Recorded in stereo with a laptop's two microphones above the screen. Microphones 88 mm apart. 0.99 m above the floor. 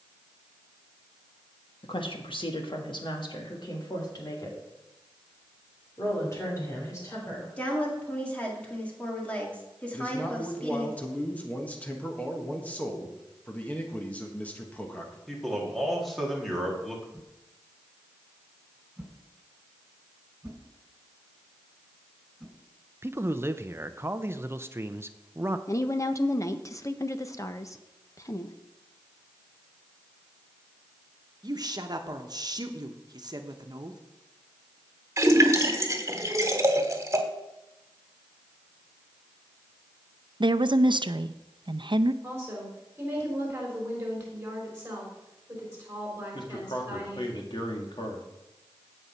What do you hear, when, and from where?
1.8 s a woman speaking: 75° left (ahead or behind), 1.4 m; by 7.5 s 35° left (ahead or behind), 4 m
7.6 s a woman speaking: 15° left (ahead or behind), 1.9 m
9.9 s a man speaking: 20° left (ahead or behind), 1.3 m
15.3 s a man speaking: centre (ahead or behind), 1.7 m
17.1 s a whoosh: 10° right (ahead or behind), 2.5 m
23.0 s a man speaking: 30° right (ahead or behind), 0.5 m
25.7 s a woman speaking: 35° left (ahead or behind), 0.9 m
31.4 s a woman speaking: 50° right (ahead or behind), 1.1 m
35.2 s a splash: 35° right (ahead or behind), 1.5 m
40.4 s a woman speaking: 65° right (ahead or behind), 0.6 m
42.2 s a woman speaking: 20° right (ahead or behind), 3.5 m
46.3 s a man speaking: 65° left (ahead or behind), 1.9 m